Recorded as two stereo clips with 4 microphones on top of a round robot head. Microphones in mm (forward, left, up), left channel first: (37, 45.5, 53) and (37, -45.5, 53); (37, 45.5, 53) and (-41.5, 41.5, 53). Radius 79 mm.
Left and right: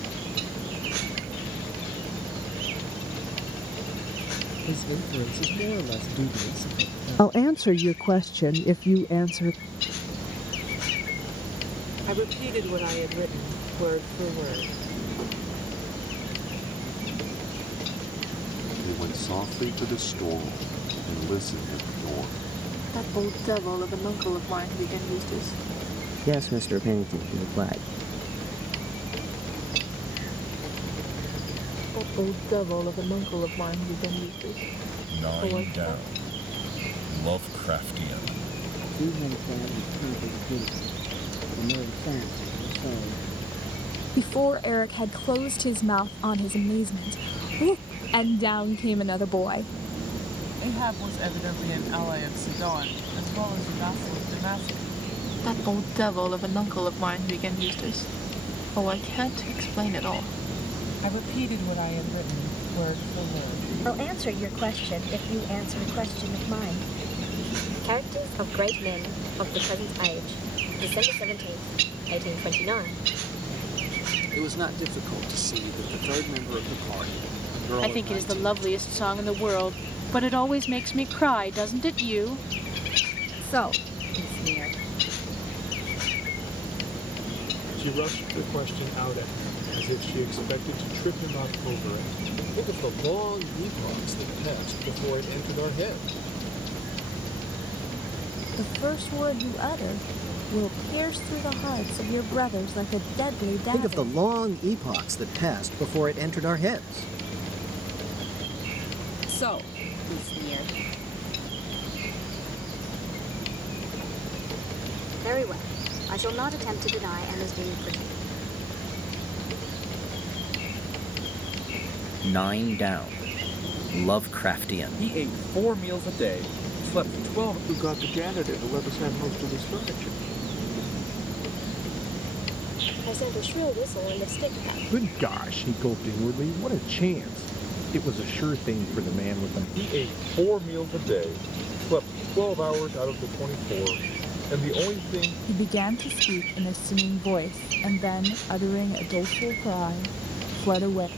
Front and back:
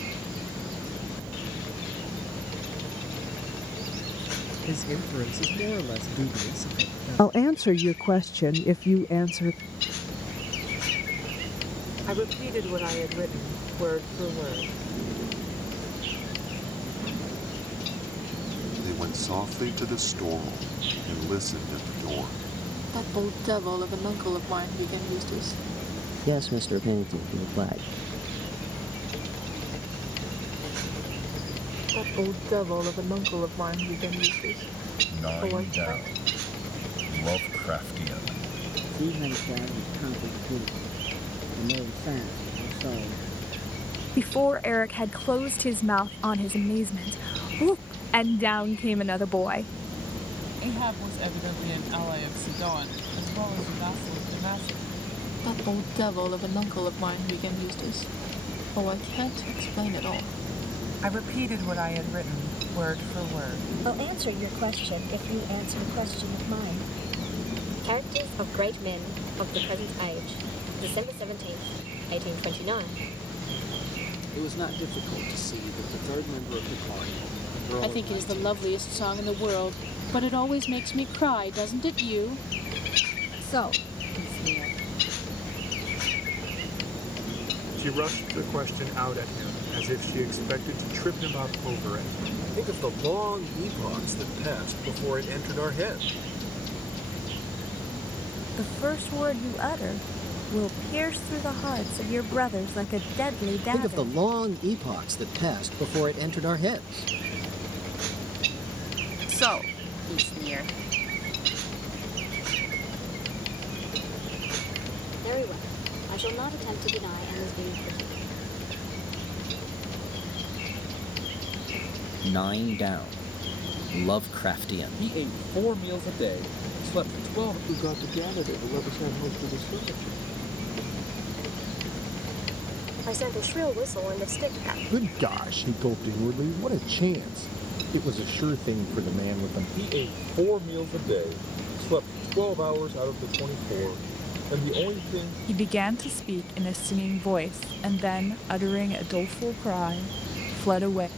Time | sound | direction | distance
4.7 | a man speaking | 60° left | ?
7.2 | a woman speaking | 45° left | ?
12.1 | a woman speaking | 105° right | ?
18.8 | a man speaking | 140° left | ?
22.9 | a woman speaking | 155° left | ?
26.3 | a man speaking | 155° right | ?
31.9 | a woman speaking | 140° left | ?
35.1 | a man speaking | 90° right | ?
38.9 | a man speaking | 140° left | ?
44.2 | a woman speaking | 70° left | ?
50.6 | a woman speaking | 150° right | ?
55.4 | a woman speaking | 10° left | ?
61.0 | a woman speaking | 120° left | ?
63.9 | a woman speaking | 175° left | ?
67.8 | a woman speaking | 145° right | ?
74.3 | a man speaking | 45° right | ?
77.8 | a woman speaking | 10° left | ?
83.4 | a woman speaking | 20° left | ?
87.8 | a man speaking | 130° left | ?
92.6 | a man speaking | 120° left | ?
98.6 | a woman speaking | 60° left | ?
103.7 | a man speaking | 150° right | ?
109.3 | a woman speaking | 100° left | ?
115.2 | a woman speaking | 35° right | ?
122.2 | a man speaking | 20° left | ?
125.0 | a man speaking | 20° left | ?
127.7 | a woman speaking | 5° left | ?
133.1 | a woman speaking | 125° left | ?
134.9 | a man speaking | 165° left | ?
139.8 | a man speaking | 175° left | ?
145.5 | a woman speaking | 85° left | ?